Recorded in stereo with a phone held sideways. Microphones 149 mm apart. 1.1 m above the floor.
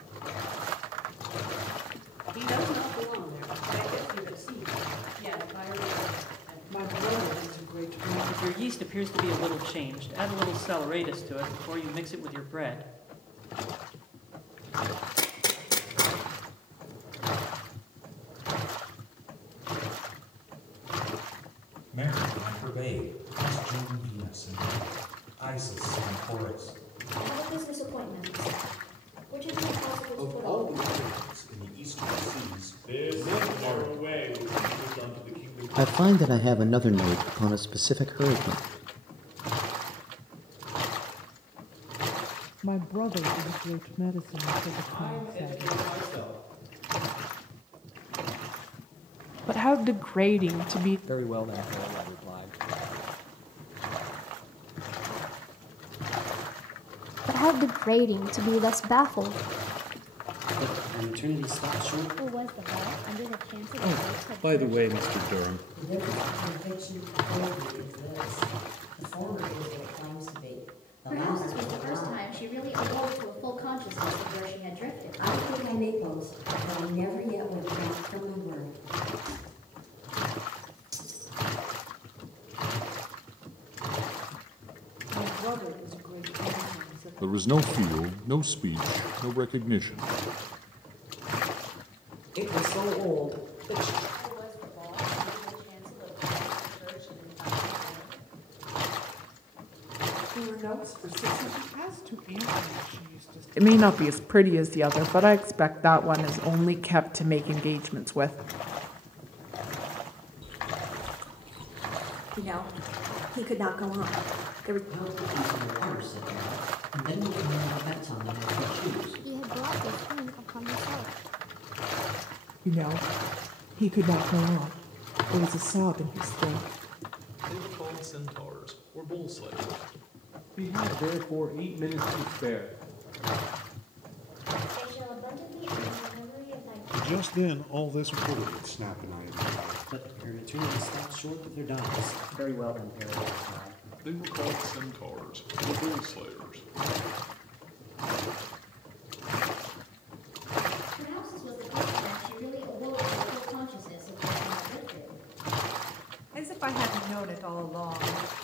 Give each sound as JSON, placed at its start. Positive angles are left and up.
{"t": 2.4, "sound": "a woman speaking", "side_deg": 70, "distance_m": 2.0}
{"t": 6.7, "sound": "a woman speaking", "side_deg": 85, "distance_m": 4.0}
{"t": 8.3, "sound": "a man speaking", "side_deg": 5, "distance_m": 2.5}
{"t": 15.2, "sound": "a gunshot", "side_deg": 25, "distance_m": 1.2}
{"t": 21.9, "sound": "a man speaking", "side_deg": 45, "distance_m": 7.0}
{"t": 27.2, "sound": "a woman speaking", "side_deg": 50, "distance_m": 5.0}
{"t": 30.2, "sound": "a man speaking", "side_deg": -40, "distance_m": 3.5}
{"t": 32.9, "sound": "a man speaking", "side_deg": 70, "distance_m": 6.0}
{"t": 35.8, "sound": "a man speaking", "side_deg": -30, "distance_m": 0.8}
{"t": 42.6, "sound": "a woman speaking", "side_deg": 60, "distance_m": 0.7}
{"t": 44.8, "sound": "a man speaking", "side_deg": 80, "distance_m": 4.5}
{"t": 49.5, "sound": "a woman speaking", "side_deg": 10, "distance_m": 0.7}
{"t": 51.1, "sound": "a man speaking", "side_deg": 40, "distance_m": 1.0}
{"t": 57.3, "sound": "a woman speaking", "side_deg": 25, "distance_m": 0.5}
{"t": 60.6, "sound": "a man speaking", "side_deg": -55, "distance_m": 2.5}
{"t": 62.2, "sound": "a woman speaking", "side_deg": -40, "distance_m": 1.1}
{"t": 63.8, "sound": "a man speaking", "side_deg": -70, "distance_m": 1.1}
{"t": 65.8, "sound": "a woman speaking", "side_deg": 80, "distance_m": 6.0}
{"t": 71.1, "sound": "a woman speaking", "side_deg": 75, "distance_m": 3.5}
{"t": 75.2, "sound": "a woman speaking", "side_deg": 90, "distance_m": 7.0}
{"t": 79.2, "sound": "keys jangling", "side_deg": -25, "distance_m": 1.7}
{"t": 85.1, "sound": "a woman speaking", "side_deg": -35, "distance_m": 3.0}
{"t": 87.2, "sound": "a man speaking", "side_deg": -30, "distance_m": 0.7}
{"t": 92.4, "sound": "a woman speaking", "side_deg": 35, "distance_m": 4.5}
{"t": 94.2, "sound": "a woman speaking", "side_deg": 25, "distance_m": 6.0}
{"t": 100.3, "sound": "a woman speaking", "side_deg": -10, "distance_m": 2.5}
{"t": 101.7, "sound": "a woman speaking", "side_deg": -55, "distance_m": 1.5}
{"t": 103.6, "sound": "a woman speaking", "side_deg": -15, "distance_m": 0.8}
{"t": 110.4, "sound": "chewing", "side_deg": -35, "distance_m": 1.2}
{"t": 112.4, "sound": "a woman speaking", "side_deg": -15, "distance_m": 3.0}
{"t": 114.9, "sound": "a man speaking", "side_deg": 60, "distance_m": 8.0}
{"t": 119.2, "sound": "a woman speaking", "side_deg": -25, "distance_m": 1.4}
{"t": 122.7, "sound": "a woman speaking", "side_deg": -55, "distance_m": 0.9}
{"t": 127.5, "sound": "a man speaking", "side_deg": 0, "distance_m": 3.0}
{"t": 130.6, "sound": "a man speaking", "side_deg": 20, "distance_m": 1.6}
{"t": 134.8, "sound": "a woman speaking", "side_deg": 50, "distance_m": 5.5}
{"t": 136.9, "sound": "a man speaking", "side_deg": 55, "distance_m": 0.7}
{"t": 138.3, "sound": "a man speaking", "side_deg": -45, "distance_m": 2.0}
{"t": 139.9, "sound": "a man speaking", "side_deg": 65, "distance_m": 2.0}
{"t": 142.4, "sound": "a man speaking", "side_deg": 10, "distance_m": 2.0}
{"t": 144.0, "sound": "a man speaking", "side_deg": 5, "distance_m": 2.5}
{"t": 151.0, "sound": "a woman speaking", "side_deg": 75, "distance_m": 8.5}
{"t": 156.3, "sound": "a woman speaking", "side_deg": 15, "distance_m": 2.5}